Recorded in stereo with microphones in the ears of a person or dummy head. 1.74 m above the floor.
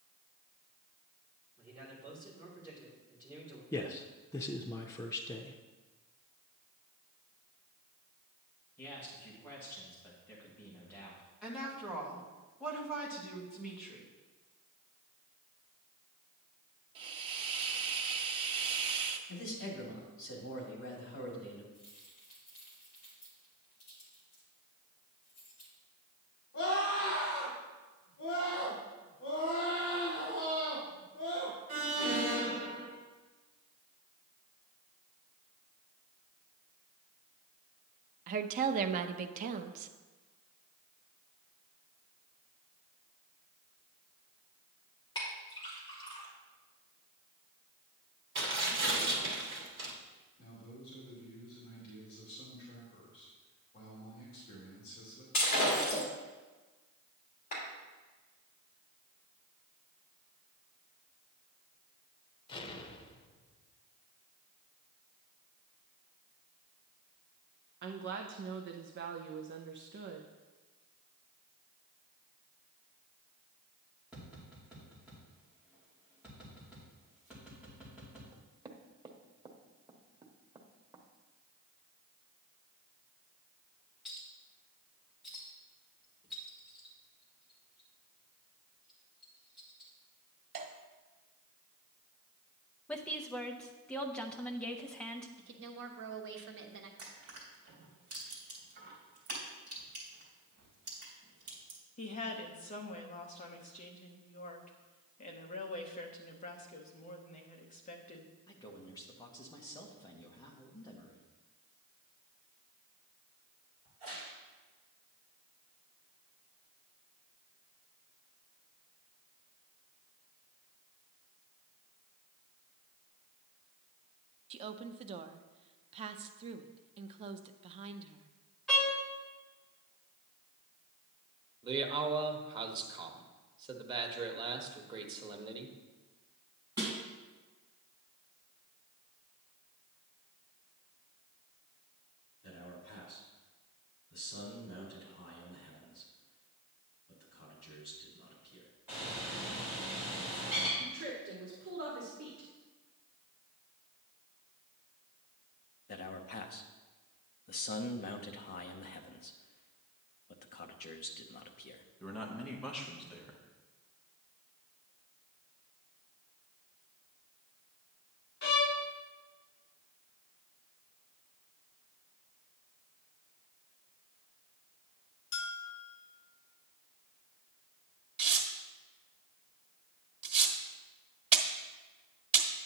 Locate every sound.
1.6 s a man speaking: 15° right (ahead or behind), 2.5 m
3.7 s a man speaking: 15° left (ahead or behind), 0.5 m
8.8 s a man speaking: 10° left (ahead or behind), 1.4 m
11.4 s a woman speaking: 5° right (ahead or behind), 1.5 m
16.9 s a hiss: 30° right (ahead or behind), 0.8 m
19.3 s a man speaking: 60° left (ahead or behind), 2 m
21.7 s keys jangling: 35° left (ahead or behind), 2.5 m
26.5 s a scream: 60° left (ahead or behind), 2.5 m
31.7 s an alarm: 45° right (ahead or behind), 3 m
38.3 s a woman speaking: 45° right (ahead or behind), 0.6 m
45.1 s a clink: 25° left (ahead or behind), 2 m
48.4 s tearing paper: 60° right (ahead or behind), 2.0 m
50.4 s a man speaking: 40° left (ahead or behind), 2 m
55.3 s breaking glass: 40° left (ahead or behind), 2.5 m
57.5 s a clap: 40° left (ahead or behind), 2.5 m
62.5 s an explosion: 25° left (ahead or behind), 0.6 m
67.8 s a woman speaking: 55° right (ahead or behind), 0.6 m
74.1 s tapping: 5° right (ahead or behind), 2 m
78.3 s knocking: 20° right (ahead or behind), 1.0 m
84.0 s a clink: centre (ahead or behind), 1.6 m
90.5 s dripping: 40° right (ahead or behind), 1.3 m
92.9 s a woman speaking: 5° left (ahead or behind), 0.6 m
95.4 s a woman speaking: 65° right (ahead or behind), 1.1 m
97.0 s crushing: 50° right (ahead or behind), 3 m
102.0 s a woman speaking: 35° left (ahead or behind), 0.9 m
108.5 s a man speaking: 20° left (ahead or behind), 1.1 m
113.8 s a crack: 40° right (ahead or behind), 3.5 m
124.5 s a woman speaking: 30° right (ahead or behind), 0.6 m
128.7 s a violin: 5° left (ahead or behind), 1.2 m
131.6 s a man speaking: 25° right (ahead or behind), 1.0 m
136.8 s a snare drum: 20° right (ahead or behind), 3 m
142.4 s a man speaking: 50° left (ahead or behind), 4 m
148.9 s a bird: 10° right (ahead or behind), 4.5 m
150.8 s a woman speaking: 65° right (ahead or behind), 1.8 m
155.9 s a man speaking: 45° left (ahead or behind), 0.6 m
162.0 s a man speaking: centre (ahead or behind), 0.8 m
168.4 s a violin: 50° left (ahead or behind), 0.7 m
175.3 s a bell: 85° left, 0.9 m
178.2 s tearing paper: 30° right (ahead or behind), 1.2 m